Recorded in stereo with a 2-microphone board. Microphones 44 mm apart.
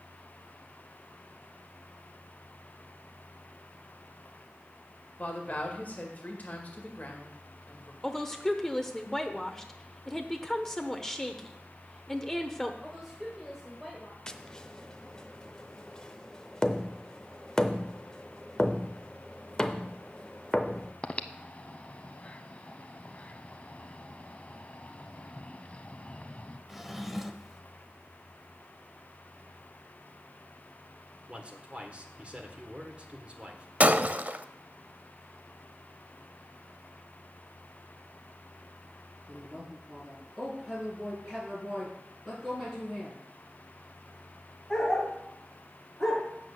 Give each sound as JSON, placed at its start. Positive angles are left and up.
{"t": 5.2, "sound": "a woman speaking", "side_deg": 40, "distance_m": 1.9}
{"t": 8.0, "sound": "a woman speaking", "side_deg": 10, "distance_m": 0.9}
{"t": 12.8, "sound": "a woman speaking", "side_deg": 0, "distance_m": 1.4}
{"t": 14.3, "sound": "tapping", "side_deg": 15, "distance_m": 0.7}
{"t": 21.0, "sound": "breathing", "side_deg": 35, "distance_m": 0.5}
{"t": 26.7, "sound": "a drawer", "side_deg": -5, "distance_m": 0.6}
{"t": 31.3, "sound": "a man speaking", "side_deg": -30, "distance_m": 1.3}
{"t": 33.8, "sound": "breaking glass", "side_deg": -40, "distance_m": 0.5}
{"t": 39.3, "sound": "a woman speaking", "side_deg": 0, "distance_m": 6.0}
{"t": 44.7, "sound": "a dog barking", "side_deg": 5, "distance_m": 2.5}